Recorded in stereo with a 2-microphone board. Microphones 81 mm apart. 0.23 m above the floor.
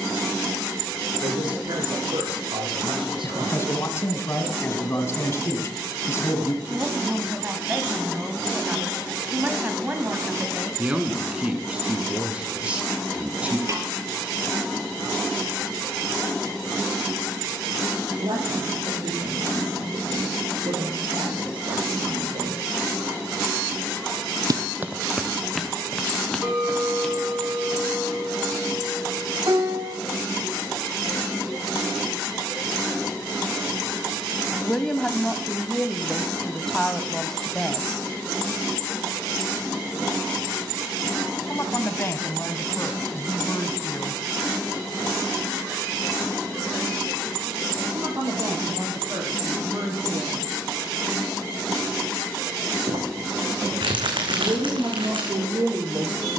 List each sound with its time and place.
1.2 s a man speaking: 80° right, 9 m; by 3.9 s 70° right (ahead or behind), 7.5 m
3.2 s a man speaking: 35° left (ahead or behind), 2 m
6.7 s a woman speaking: 20° right (ahead or behind), 1.6 m
10.8 s a man speaking: 15° right (ahead or behind), 2.0 m
13.7 s a snare drum: 40° right (ahead or behind), 3.5 m
18.2 s a woman speaking: 75° right (ahead or behind), 5.5 m
24.5 s running footsteps: 50° right (ahead or behind), 0.5 m; by 27.4 s 10° left (ahead or behind), 3.5 m
26.4 s a clink: 25° right (ahead or behind), 6 m
29.5 s a piano: 50° right (ahead or behind), 2 m
34.5 s a woman speaking: 10° left (ahead or behind), 1.0 m
41.5 s a woman speaking: 35° left (ahead or behind), 1.4 m
47.9 s a woman speaking: 40° right (ahead or behind), 7.5 m
52.9 s crumpling: 85° right, 3.5 m
54.3 s a woman speaking: 40° right (ahead or behind), 5 m